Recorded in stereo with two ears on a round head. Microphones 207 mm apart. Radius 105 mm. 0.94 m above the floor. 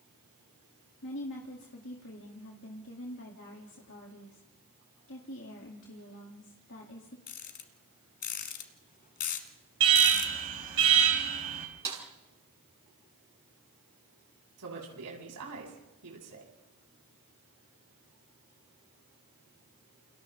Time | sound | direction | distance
1.0 | a woman speaking | 60° left (ahead or behind) | 2.5 m
7.3 | a rattle | 40° left (ahead or behind) | 1.6 m
9.8 | an alarm | 60° right (ahead or behind) | 5.5 m
11.8 | a snare drum | 30° right (ahead or behind) | 5.5 m
14.6 | a woman speaking | 85° right | 8.5 m